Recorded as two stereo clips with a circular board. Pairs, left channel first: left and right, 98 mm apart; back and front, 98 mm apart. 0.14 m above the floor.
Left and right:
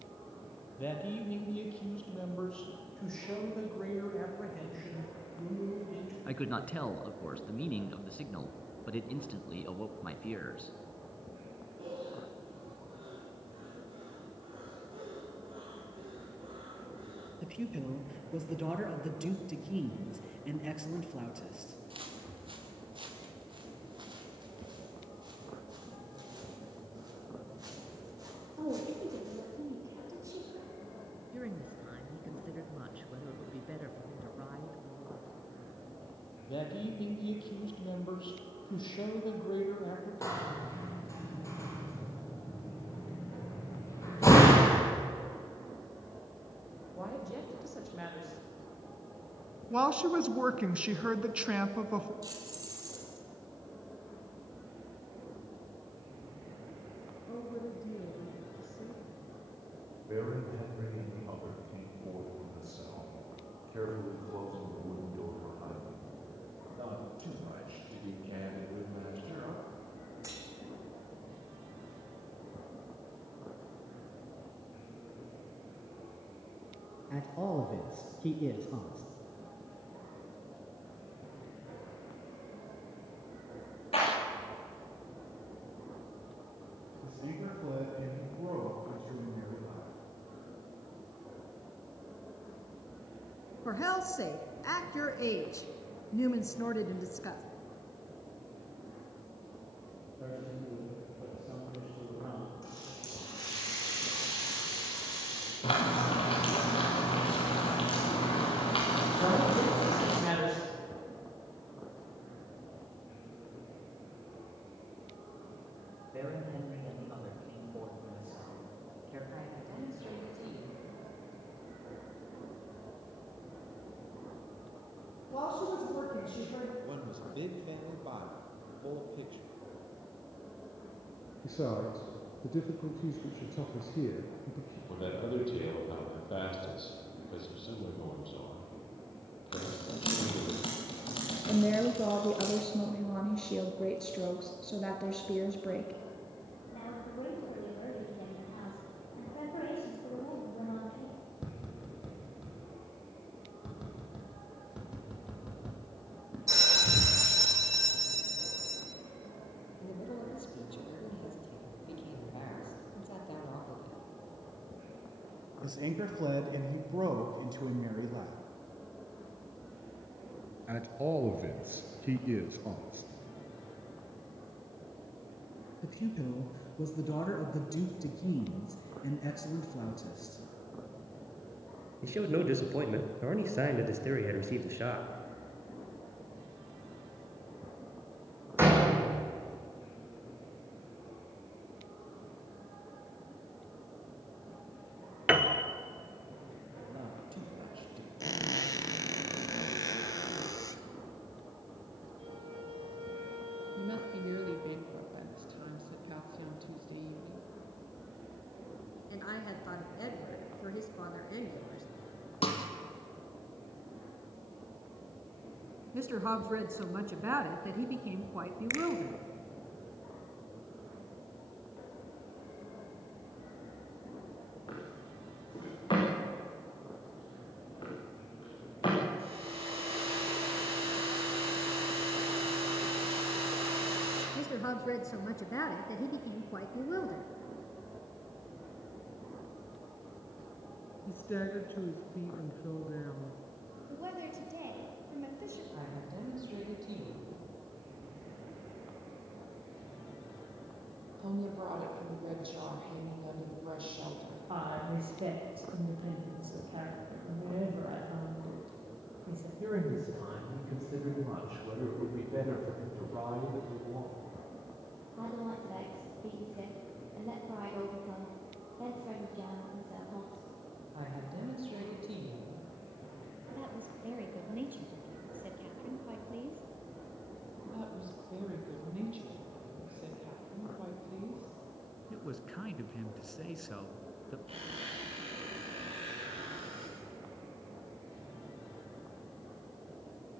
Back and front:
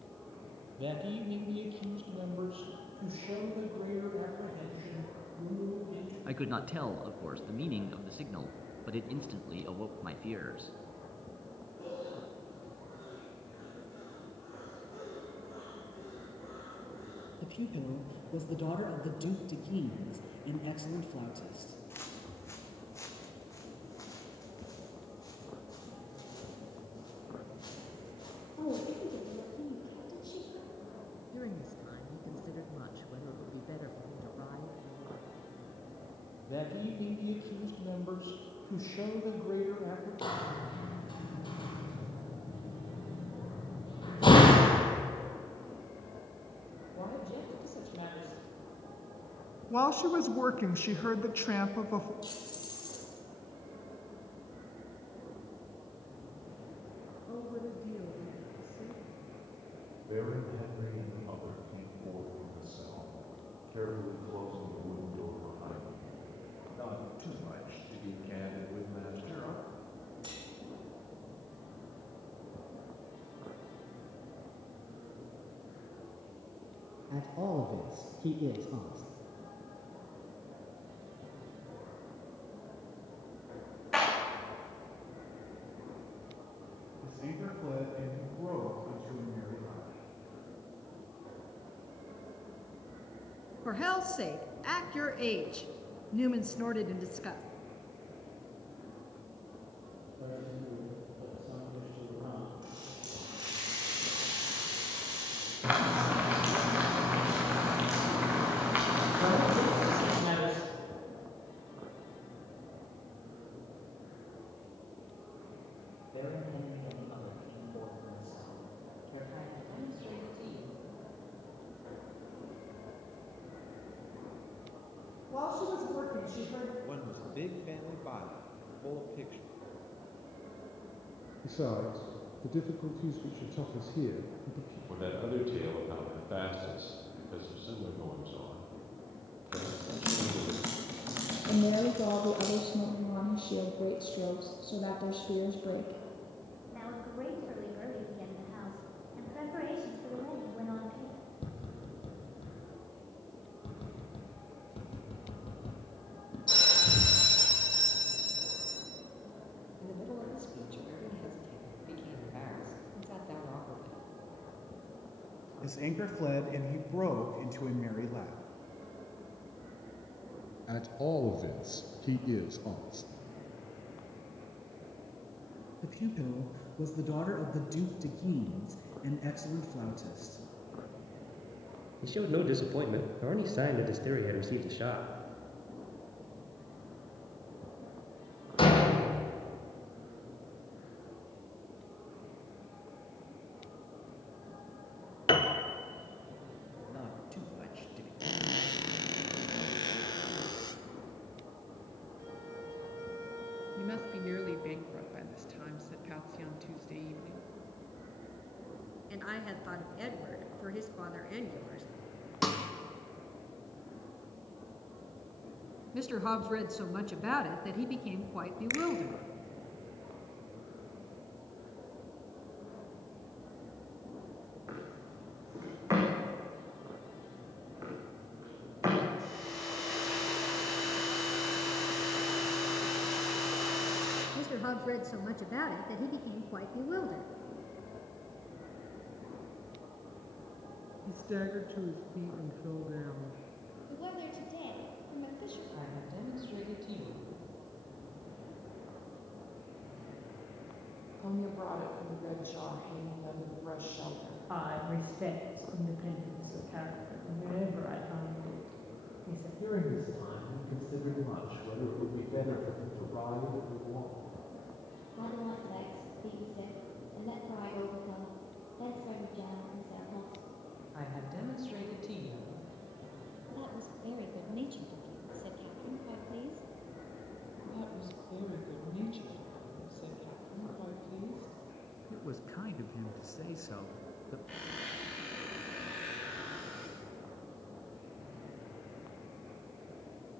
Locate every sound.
0.8 s a man speaking: 25° left, 3 m; by 6.2 s straight ahead, 8.5 m
6.3 s a man speaking: 45° left, 1.0 m
11.8 s breathing: 120° right, 6.5 m
17.4 s a man speaking: 170° right, 2.5 m
21.9 s footsteps: 115° right, 4.5 m; by 29.6 s 140° right, 8 m
28.6 s a woman speaking: 145° right, 3.5 m
31.3 s a woman speaking: 160° right, 2 m
36.5 s a man speaking: 125° left, 3.5 m
40.2 s a door slam: 145° left, 4 m
47.0 s a woman speaking: straight behind, 6 m
49.7 s a woman speaking: 155° right, 1.3 m
52.2 s keys jangling: 140° right, 3.5 m
57.3 s a woman speaking: 125° left, 2 m
60.1 s a man speaking: 30° right, 7.5 m
66.7 s a man speaking: 110° right, 7.5 m
70.2 s cutlery clinking: 35° right, 4 m
77.1 s a man speaking: 15° left, 1.8 m
83.9 s a clap: 90° left, 9.5 m
87.0 s a man speaking: 75° right, 4 m
93.7 s a woman speaking: 105° left, 1.2 m
100.2 s a man speaking: 5° right, 7 m
102.6 s a running tap: 40° left, 6 m
105.6 s frying: 75° left, 4.5 m
109.2 s a woman speaking: straight ahead, 8 m
116.1 s a man speaking: 160° right, 9 m
119.3 s a man speaking: 35° right, 8 m
125.3 s a woman speaking: 115° left, 5 m
126.8 s a man speaking: 110° right, 2.5 m
131.4 s a man speaking: 135° left, 2 m
134.9 s a man speaking: 70° left, 5.5 m
139.5 s typing on a keyboard: 70° left, 4.5 m
141.5 s a woman speaking: 175° left, 1.9 m
146.7 s a woman speaking: 80° left, 8 m
151.4 s tapping: 170° right, 4 m
156.5 s a bell: 145° right, 3.5 m
159.8 s a man speaking: 100° left, 5 m
165.6 s a man speaking: 125° right, 2.5 m
170.7 s a man speaking: 155° right, 1.8 m
175.8 s a man speaking: 130° left, 2 m
182.0 s a man speaking: 35° right, 2 m
188.6 s a door slam: 155° right, 4 m
195.3 s a piano: 165° right, 1.7 m
196.8 s a man speaking: 95° right, 3 m
198.2 s a squeak: 140° left, 1.1 m
202.2 s a violin: 65° right, 8 m
203.8 s a woman speaking: 85° right, 2 m
209.1 s a woman speaking: 80° left, 2 m
212.4 s a snare drum: 90° left, 3 m
215.9 s a woman speaking: 80° right, 1.4 m
218.7 s a finger snap: 40° right, 2 m
224.7 s a drawer: 55° left, 7 m
229.2 s a hair dryer: 90° right, 6 m
234.3 s a woman speaking: 135° left, 1.5 m
241.1 s a woman speaking: 45° left, 1.3 m
243.9 s a woman speaking: 150° right, 4 m
245.7 s a man speaking: 40° right, 6 m
251.2 s a woman speaking: 115° right, 6 m
254.5 s a woman speaking: 75° right, 6 m
259.6 s a woman speaking: 145° right, 7 m
265.2 s a woman speaking: 160° right, 4 m
270.9 s a man speaking: 85° right, 6 m
273.5 s a woman speaking: 20° right, 3.5 m
277.6 s a woman speaking: 165° right, 4.5 m
282.1 s a man speaking: 175° left, 1.4 m
284.5 s a squeak: 100° right, 9 m